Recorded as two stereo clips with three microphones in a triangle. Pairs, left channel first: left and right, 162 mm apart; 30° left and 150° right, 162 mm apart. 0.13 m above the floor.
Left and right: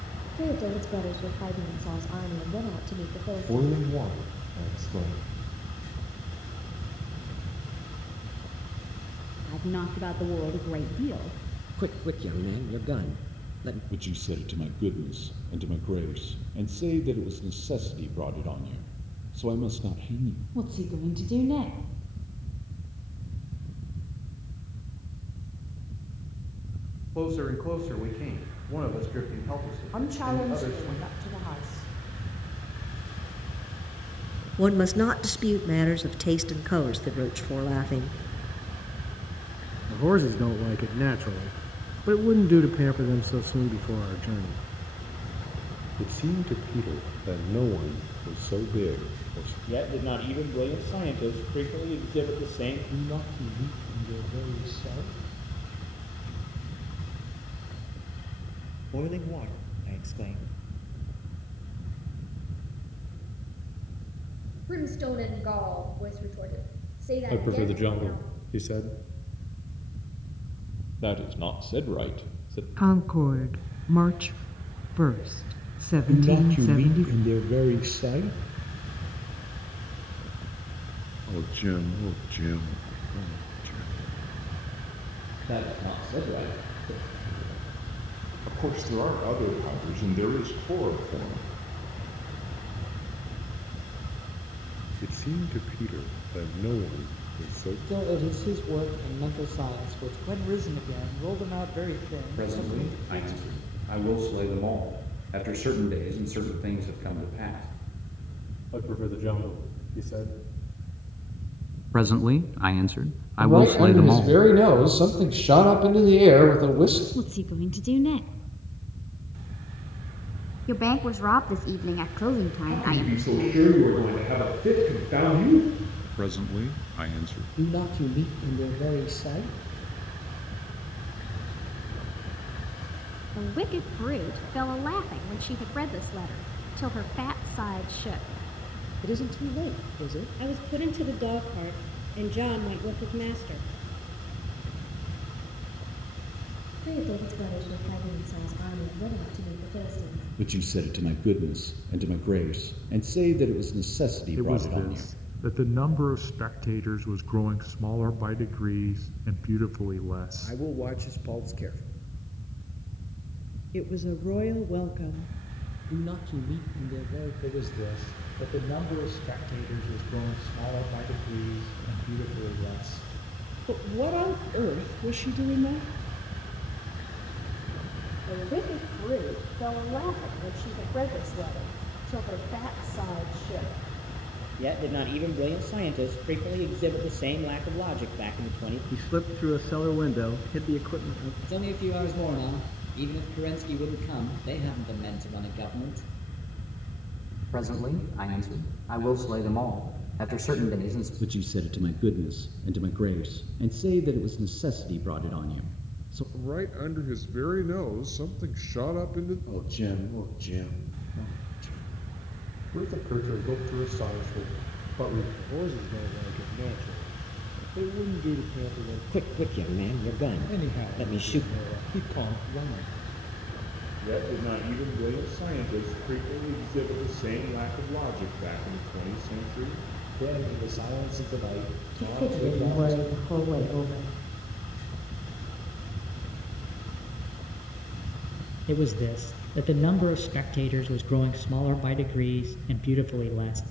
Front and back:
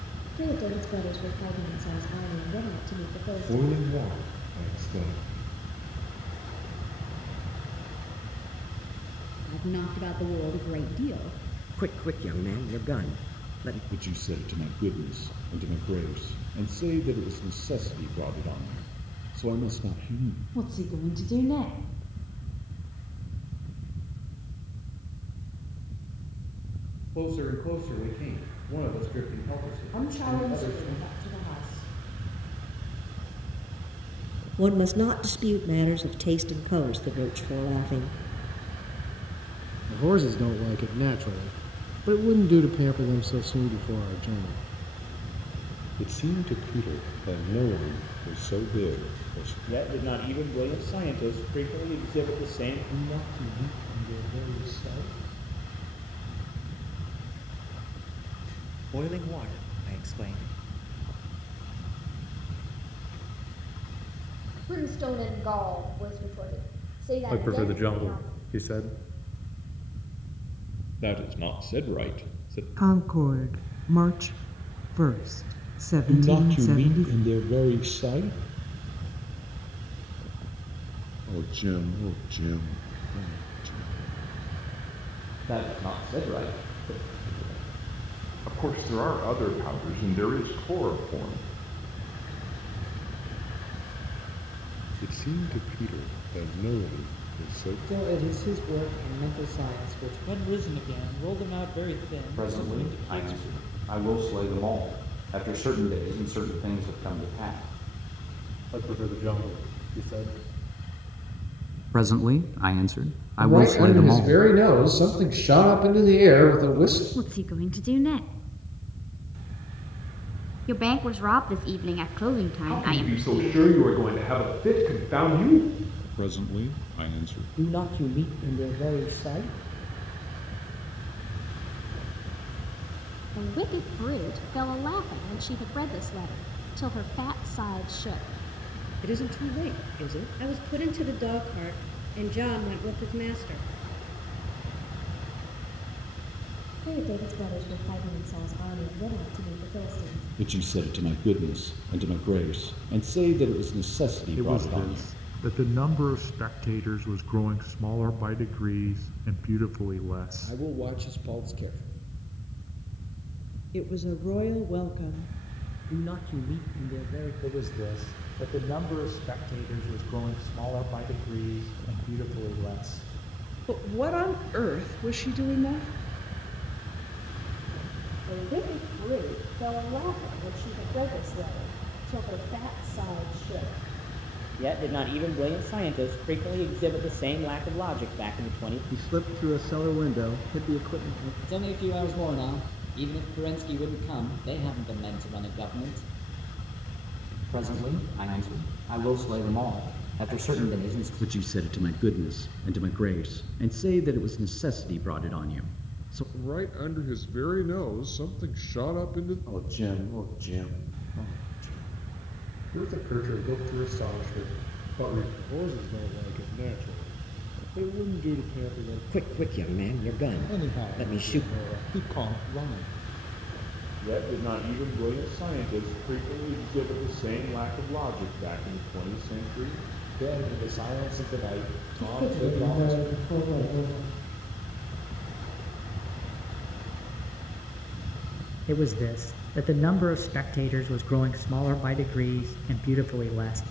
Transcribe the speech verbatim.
Philip David's brothers were fighting in Saul's army and went out to meet the Philistines. Boiling water, I exclaimed. I've knocked about the world a great deal. Quick, quick, young man, your gun. Let me... But you said it to my goodness and to my grace, and say that it was necessity brought it on you. So I must not hang you. What's he going to do now? Closer and closer we came, one of us drifting helplessly. Unchallenged, we went up to the house. One must not dispute matters of taste and color, said Rochefort, laughing. The horses don't like it naturally, but it wouldn't do to pamper them so soon before our journey. It seemed to Peter that no one was so big or so... Yet did not even brilliant scientists frequently exhibit the same... Not unique in their very self? Boiling water, I exclaimed. Brimstone and gall, voice retorted. Say that I prefer the jungle, he said. That is not said right, said Concord, March first, seventeen seventy. Not unique in their very sight? Oh, Jim, oh, Jim, oh, Jim. That is not said right, said Peter. Of course, there are other powders, and there is chloroform. It seemed to Peter that no one was so... Still, it is his work and mental science which, when risen again, roll them out very thin. Presently, I answered, I will slay them all, after certain days and certain things have come to pass. I prefer the jungle, he said. Presently, I answered, I will slay them all. Right under his very nose, something shot up into the air with a whistle. What's he going to do next? Your bank was robbed this evening at closing time. How can you be so sure you are going to have a fit, confound you? Presently, I answered. Do not unique in their very sight? The wicked brute fell a-laughing when she had read this letter, till her fat sides shook. It isn't too late, is it? I was put into the dog cart, and John went with his master. Three of David's brothers were fighting in Saul's army and went out to meet the Philistines. But you said it to my goodness and to my grace, and say that it was necessity it brought it on you. That the number of spectators was growing smaller by degrees and beautifully less. I will watch his pulse carefully. It was a royal welcome. Do not unique in their very... It was this, that the number of spectators was growing smaller by degrees and beautifully less. But what on earth was she doing that for? The wicked brute fell a-laughing when she had read this letter, till her fat sides shook. Yet did not even brilliant scientists frequently exhibit the same lack of logic back in the twentieth? He slipped through a cellar window, hit the equipment room. It's only a few hours more now. Even if Kerensky wouldn't come, they haven't the men to run a government. Presently, I answered, I will slay them all, after certain days and... But you said it to my goodness and to my grace, and say that it was necessity brought it on you. So right under his very nose, something shot up into... Oh, Jim, oh, Jim, oh, Jim. Bertha Pritchard looked her astonishment, but the horses don't like it naturally. But it wouldn't do to pamper them. Quick, quick, young man, your gun. Anyhow, let me shoot. Nora, he can't run. Yet did not even brilliant scientists frequently exhibit the same lack of logic back in the twentieth century? Then, in the silence of the night, Tom flicked off his... the whole way over. It was this, that the number of spectators was growing smaller by degrees and beautifully less.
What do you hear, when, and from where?
0.4 s a woman speaking: 20° left, 6.5 m; by 3.8 s 15° right, 6 m
3.5 s a man speaking: 155° right, 4 m
9.5 s a woman speaking: 15° left, 2.5 m
11.8 s a man speaking: 45° right, 1.6 m
13.9 s a man speaking: 135° right, 3.5 m
20.6 s a woman speaking: 35° right, 4.5 m
27.1 s a man speaking: 5° left, 9.5 m
29.9 s a woman speaking: straight ahead, 9 m
34.6 s a woman speaking: straight behind, 2 m
39.9 s a man speaking: 160° right, 1.2 m
46.0 s a man speaking: 15° right, 3.5 m
49.7 s a man speaking: 50° left, 5 m
52.9 s a man speaking: 150° right, 6 m
58.9 s a man speaking: 125° left, 3.5 m
64.7 s a woman speaking: 85° right, 6.5 m
67.3 s a man speaking: 105° left, 2.5 m
71.0 s a man speaking: 40° left, 2.5 m
72.8 s a woman speaking: 155° right, 1.1 m
76.1 s a man speaking: 105° right, 3 m
81.3 s a man speaking: 165° left, 1.9 m
85.5 s a man speaking: 75° right, 6 m
88.5 s a man speaking: 50° right, 7 m
95.0 s a man speaking: 15° left, 1.9 m
97.9 s a man speaking: 145° right, 5 m
100.3 s a man speaking: 20° right, 4 m
102.4 s a man speaking: 85° right, 9.5 m
108.7 s a man speaking: 135° left, 7.5 m
111.9 s a man speaking: 150° right, 1.0 m
113.4 s a man speaking: 145° right, 6.5 m
117.2 s a woman speaking: 110° left, 1.5 m
120.7 s a woman speaking: 135° left, 1.2 m
122.7 s a man speaking: 65° right, 10 m
126.2 s a man speaking: 5° left, 1.5 m
127.6 s a man speaking: 110° left, 4.5 m
133.3 s a woman speaking: 20° left, 1.5 m
139.0 s a woman speaking: 30° left, 3.5 m
140.4 s a woman speaking: 130° right, 3.5 m
146.8 s a woman speaking: 80° left, 8 m
150.4 s a man speaking: 105° right, 3.5 m
154.4 s a man speaking: 115° right, 1.1 m
160.4 s a man speaking: 160° left, 3 m
163.7 s a woman speaking: 70° left, 2 m
165.9 s a man speaking: 45° right, 2.5 m
167.4 s a man speaking: 100° left, 6 m
173.7 s a woman speaking: 60° right, 3 m
178.3 s a woman speaking: 160° left, 7.5 m
184.6 s a man speaking: 75° right, 3.5 m
188.9 s a man speaking: 165° left, 1.8 m
191.4 s a man speaking: 85° left, 4.5 m
197.5 s a man speaking: 160° left, 9 m
201.2 s a man speaking: 55° right, 1.8 m
206.3 s a man speaking: 30° right, 1.9 m
209.5 s a man speaking: 105° left, 5.5 m
212.7 s a man speaking: 140° right, 6 m
215.4 s a man speaking: 125° right, 3 m
219.1 s a man speaking: 50° left, 2.5 m
220.5 s a man speaking: 95° left, 3 m
224.0 s a man speaking: 95° right, 5.5 m
230.2 s a man speaking: 95° right, 7 m
232.0 s a woman speaking: straight ahead, 10 m
238.7 s a man speaking: 100° left, 2 m